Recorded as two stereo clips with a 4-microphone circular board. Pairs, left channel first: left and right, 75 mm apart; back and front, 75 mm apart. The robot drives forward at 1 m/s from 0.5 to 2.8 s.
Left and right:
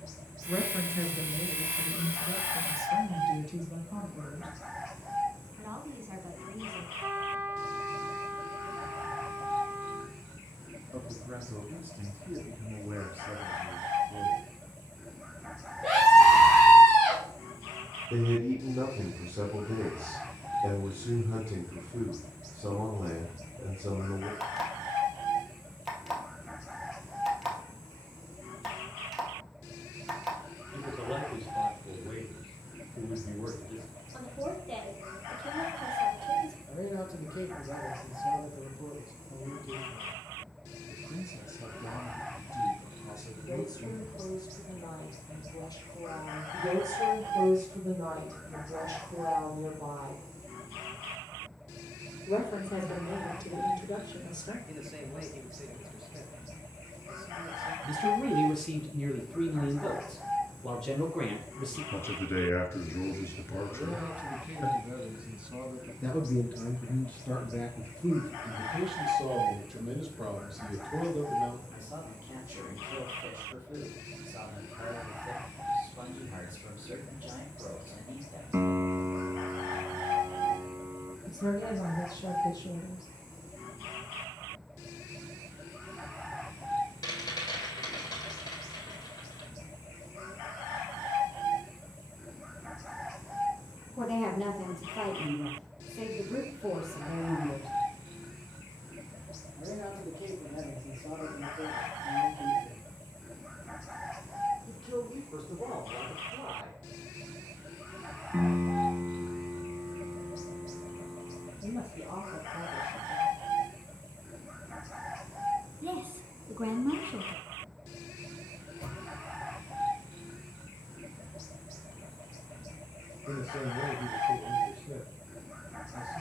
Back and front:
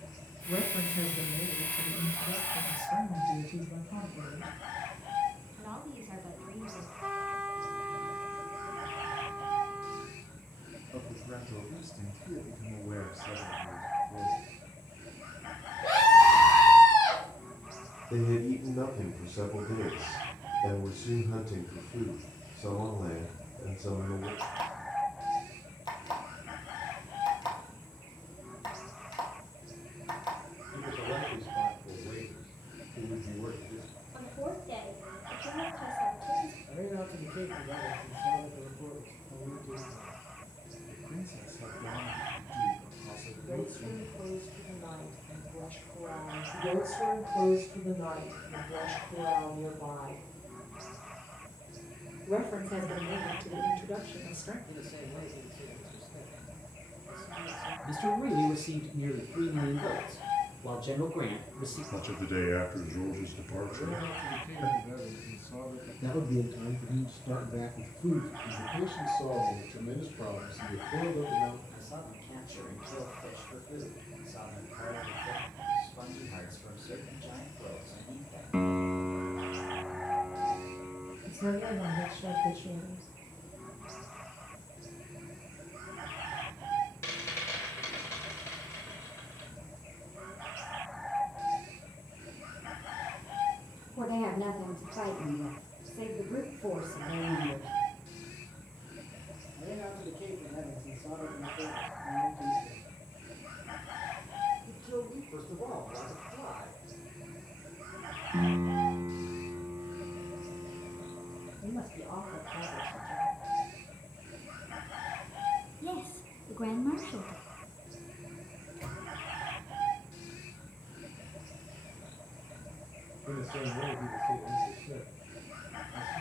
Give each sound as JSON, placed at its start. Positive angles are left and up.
{"t": 0.5, "sound": "a woman speaking", "azimuth_deg": 170, "distance_m": 2.0}
{"t": 5.6, "sound": "a woman speaking", "azimuth_deg": -55, "distance_m": 1.7}
{"t": 7.0, "sound": "a trumpet", "azimuth_deg": -55, "distance_m": 0.6}
{"t": 10.9, "sound": "a man speaking", "azimuth_deg": -145, "distance_m": 2.5}
{"t": 15.8, "sound": "a scream", "azimuth_deg": -170, "distance_m": 3.5}
{"t": 18.1, "sound": "a man speaking", "azimuth_deg": -150, "distance_m": 4.5}
{"t": 24.4, "sound": "an alarm clock", "azimuth_deg": 180, "distance_m": 2.5}
{"t": 30.7, "sound": "a man speaking", "azimuth_deg": 175, "distance_m": 4.5}
{"t": 34.1, "sound": "a woman speaking", "azimuth_deg": 170, "distance_m": 4.5}
{"t": 36.7, "sound": "a man speaking", "azimuth_deg": 125, "distance_m": 2.5}
{"t": 40.9, "sound": "a man speaking", "azimuth_deg": 130, "distance_m": 2.5}
{"t": 43.4, "sound": "a woman speaking", "azimuth_deg": 110, "distance_m": 3.0}
{"t": 46.5, "sound": "a woman speaking", "azimuth_deg": -140, "distance_m": 3.0}
{"t": 52.3, "sound": "a woman speaking", "azimuth_deg": 115, "distance_m": 4.0}
{"t": 54.7, "sound": "a man speaking", "azimuth_deg": -170, "distance_m": 3.0}
{"t": 57.8, "sound": "a man speaking", "azimuth_deg": 170, "distance_m": 4.0}
{"t": 61.9, "sound": "a man speaking", "azimuth_deg": 140, "distance_m": 2.0}
{"t": 63.7, "sound": "a man speaking", "azimuth_deg": -150, "distance_m": 1.5}
{"t": 66.0, "sound": "a man speaking", "azimuth_deg": 160, "distance_m": 3.0}
{"t": 68.4, "sound": "a man speaking", "azimuth_deg": -175, "distance_m": 4.0}
{"t": 71.7, "sound": "a man speaking", "azimuth_deg": -150, "distance_m": 5.0}
{"t": 78.5, "sound": "a piano", "azimuth_deg": -75, "distance_m": 0.8}
{"t": 81.3, "sound": "a woman speaking", "azimuth_deg": 130, "distance_m": 3.5}
{"t": 87.0, "sound": "a rattle", "azimuth_deg": 125, "distance_m": 4.0}
{"t": 94.0, "sound": "a woman speaking", "azimuth_deg": 180, "distance_m": 5.0}
{"t": 99.6, "sound": "a man speaking", "azimuth_deg": 125, "distance_m": 4.0}
{"t": 104.7, "sound": "a man speaking", "azimuth_deg": 180, "distance_m": 6.0}
{"t": 108.3, "sound": "a piano", "azimuth_deg": -45, "distance_m": 1.9}
{"t": 111.6, "sound": "a woman speaking", "azimuth_deg": -165, "distance_m": 5.0}
{"t": 115.8, "sound": "a woman speaking", "azimuth_deg": -135, "distance_m": 1.4}
{"t": 118.5, "sound": "a microwave", "azimuth_deg": 90, "distance_m": 2.0}
{"t": 123.3, "sound": "a man speaking", "azimuth_deg": 145, "distance_m": 3.5}